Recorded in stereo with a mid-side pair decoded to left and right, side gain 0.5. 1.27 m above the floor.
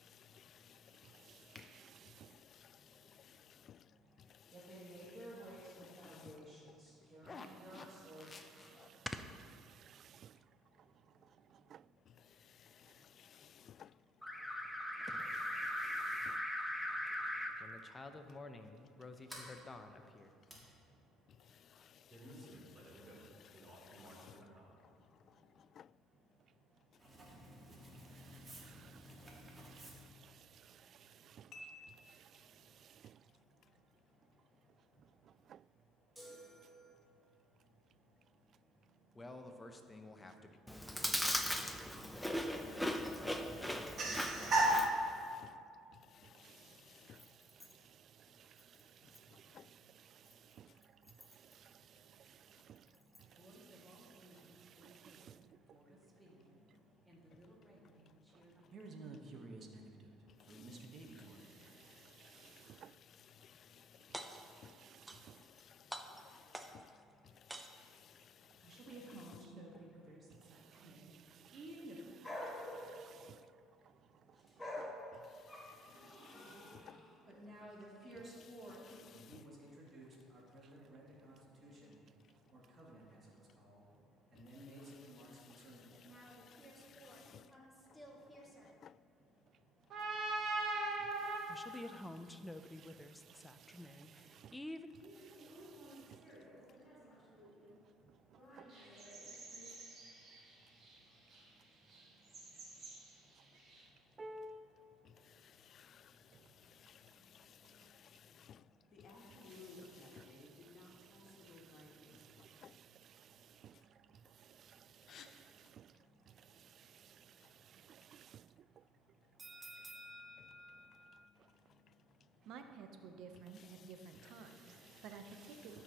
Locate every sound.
1.6 s a finger snap: 20° left, 0.8 m
4.5 s a woman speaking: 40° right, 2.5 m
7.3 s a zipper: 30° left, 0.6 m
9.1 s snoring: 10° left, 0.5 m
14.2 s an alarm: 5° left, 0.9 m
17.6 s a man speaking: 25° left, 0.7 m
19.3 s a sliding door: 5° right, 2.5 m
22.1 s a man speaking: 35° right, 3.5 m
27.0 s writing: 25° right, 1.6 m
31.5 s dishes clattering: 60° left, 1.9 m
36.1 s a chime: 10° right, 2 m
39.1 s a man speaking: 20° left, 0.9 m
40.7 s chewing: 5° left, 0.6 m
44.0 s breathing: 50° right, 1.9 m
47.1 s keys jangling: 15° left, 0.8 m
53.3 s a woman speaking: 10° right, 2 m
58.7 s a man speaking: 45° right, 1.2 m
64.1 s hammering: 10° right, 0.6 m
68.6 s a woman speaking: 45° right, 1.6 m
72.2 s a dog barking: 10° left, 2.5 m
75.8 s a gasp: 15° right, 3 m
77.3 s a woman speaking: 30° right, 3 m
79.1 s a man speaking: 35° right, 2.5 m
85.9 s a woman speaking: straight ahead, 2 m
89.9 s a trumpet: 55° right, 1.3 m
91.5 s a woman speaking: 10° left, 0.5 m
95.0 s a woman speaking: 15° left, 3 m
98.7 s a bird: 50° right, 2 m
104.2 s a piano: 30° right, 0.6 m
108.9 s a woman speaking: 50° left, 1.7 m
115.1 s a gasp: 55° left, 0.6 m
119.4 s a bell: 25° right, 0.7 m
122.5 s a woman speaking: 70° right, 0.8 m